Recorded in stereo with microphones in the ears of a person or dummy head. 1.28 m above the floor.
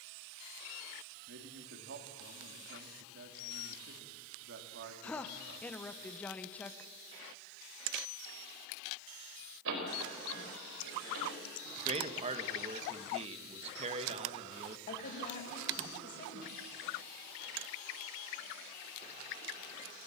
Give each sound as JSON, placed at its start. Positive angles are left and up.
{"t": 1.3, "sound": "a man speaking", "side_deg": -55, "distance_m": 2.0}
{"t": 5.0, "sound": "a woman speaking", "side_deg": 10, "distance_m": 1.0}
{"t": 9.7, "sound": "a door slam", "side_deg": -75, "distance_m": 4.5}
{"t": 11.8, "sound": "a man speaking", "side_deg": -35, "distance_m": 1.5}
{"t": 14.9, "sound": "a woman speaking", "side_deg": 45, "distance_m": 5.0}